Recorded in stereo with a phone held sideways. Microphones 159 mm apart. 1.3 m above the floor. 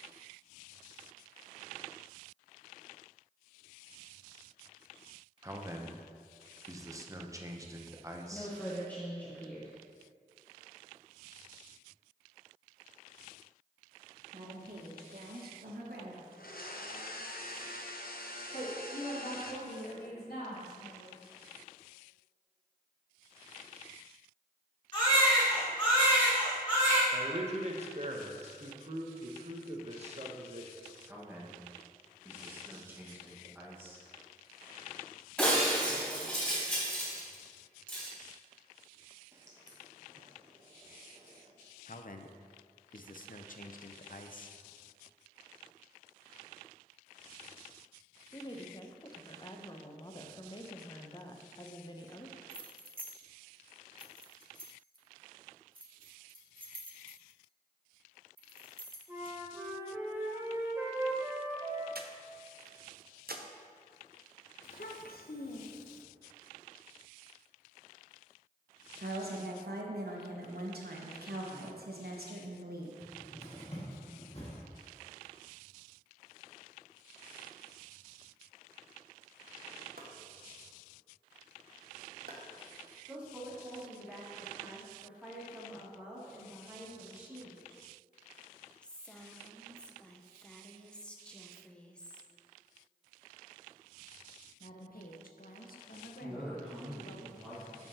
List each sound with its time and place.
5.4 s a man speaking: 20° right (ahead or behind), 0.7 m
8.3 s a woman speaking: 10° left (ahead or behind), 0.9 m
14.3 s a woman speaking: 75° right (ahead or behind), 1.5 m
16.3 s a blender: 70° left (ahead or behind), 0.6 m
18.5 s a woman speaking: 75° left (ahead or behind), 3 m
24.9 s a baby crying: 30° left (ahead or behind), 2.5 m
27.1 s a man speaking: 45° right (ahead or behind), 0.9 m
31.1 s a man speaking: 15° right (ahead or behind), 1.5 m
35.4 s breaking glass: 10° left (ahead or behind), 3 m
39.3 s footsteps: 15° right (ahead or behind), 1.6 m; by 41.6 s 50° right (ahead or behind), 3 m
41.9 s a man speaking: 60° left (ahead or behind), 0.5 m
48.3 s a woman speaking: 30° left (ahead or behind), 0.7 m
52.5 s keys jangling: 65° right (ahead or behind), 0.9 m
59.1 s a flute: 15° right (ahead or behind), 1.0 m
62.0 s breathing: 75° right (ahead or behind), 0.6 m
64.6 s a child speaking: 70° left (ahead or behind), 0.9 m
69.0 s a woman speaking: 85° right, 1.1 m
73.0 s a cupboard door: 40° left (ahead or behind), 1.8 m
80.0 s chopping: 75° right (ahead or behind), 1.1 m
83.1 s a woman speaking: 5° right (ahead or behind), 2.5 m
88.8 s a woman speaking: 5° left (ahead or behind), 0.8 m
94.6 s a woman speaking: 65° left (ahead or behind), 0.9 m
96.2 s a woman speaking: 5° right (ahead or behind), 2 m